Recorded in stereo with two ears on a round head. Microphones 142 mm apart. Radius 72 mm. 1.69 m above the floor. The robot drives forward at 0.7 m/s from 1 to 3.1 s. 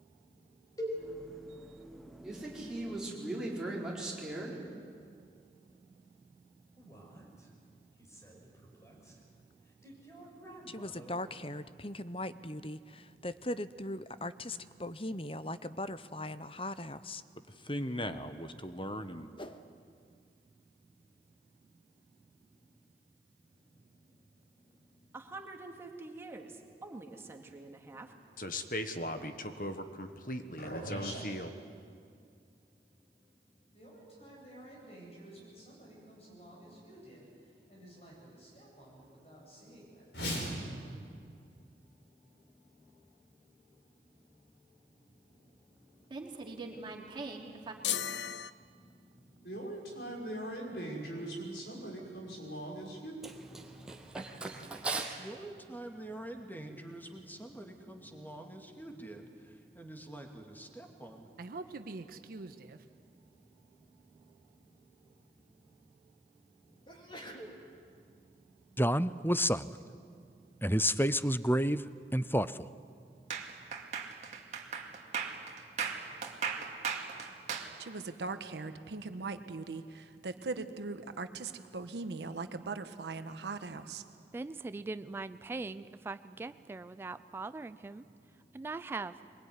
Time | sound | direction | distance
0.8 | a cowbell | 25° left (ahead or behind) | 5 m
2.2 | a man speaking | 5° right (ahead or behind) | 5.5 m
6.8 | a man speaking | 20° left (ahead or behind) | 6.5 m
10.7 | a woman speaking | 35° left (ahead or behind) | 0.6 m
17.4 | a man speaking | 35° left (ahead or behind) | 1.2 m
19.4 | a whoosh | 30° left (ahead or behind) | 1.1 m
25.1 | a woman speaking | 15° right (ahead or behind) | 2.5 m
28.4 | a man speaking | 55° left (ahead or behind) | 1.4 m
30.5 | a man speaking | 70° left (ahead or behind) | 8.5 m
33.7 | a man speaking | 40° left (ahead or behind) | 9 m
40.1 | a whoosh | 85° left | 5 m
46.1 | a woman speaking | 30° right (ahead or behind) | 3 m
47.8 | a chime | 80° left | 0.6 m
49.4 | a man speaking | 70° left (ahead or behind) | 6 m
53.2 | running footsteps | centre (ahead or behind) | 1.8 m
55.2 | a man speaking | 15° left (ahead or behind) | 2.5 m
61.4 | a man speaking | 65° right (ahead or behind) | 1.2 m
66.9 | a sneeze | 35° left (ahead or behind) | 3.5 m
68.8 | a man speaking | 15° left (ahead or behind) | 0.6 m
73.3 | a clap | 45° right (ahead or behind) | 2.5 m
77.8 | a woman speaking | 80° right | 1.4 m
84.3 | a woman speaking | 15° right (ahead or behind) | 0.6 m